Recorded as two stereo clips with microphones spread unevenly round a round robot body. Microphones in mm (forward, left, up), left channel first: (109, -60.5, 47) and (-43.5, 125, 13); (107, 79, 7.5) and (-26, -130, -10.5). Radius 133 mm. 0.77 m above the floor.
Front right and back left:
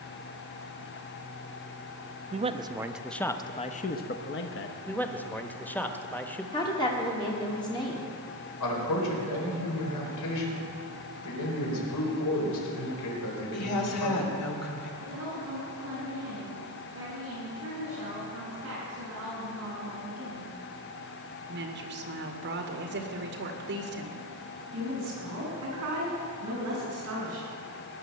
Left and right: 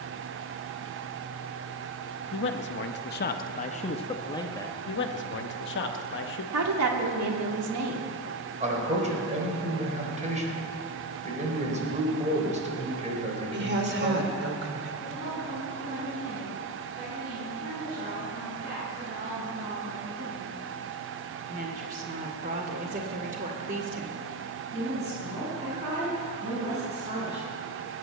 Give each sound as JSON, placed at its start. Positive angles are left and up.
{"t": 2.3, "sound": "a man speaking", "azimuth_deg": 90, "distance_m": 0.9}
{"t": 4.9, "sound": "a man speaking", "azimuth_deg": 40, "distance_m": 1.3}
{"t": 6.5, "sound": "a woman speaking", "azimuth_deg": -125, "distance_m": 2.5}
{"t": 8.6, "sound": "a man speaking", "azimuth_deg": -60, "distance_m": 4.5}
{"t": 13.5, "sound": "a woman speaking", "azimuth_deg": -80, "distance_m": 3.0}
{"t": 15.0, "sound": "a woman speaking", "azimuth_deg": 175, "distance_m": 7.0}
{"t": 21.5, "sound": "a woman speaking", "azimuth_deg": 175, "distance_m": 2.0}
{"t": 24.7, "sound": "a woman speaking", "azimuth_deg": 170, "distance_m": 7.0}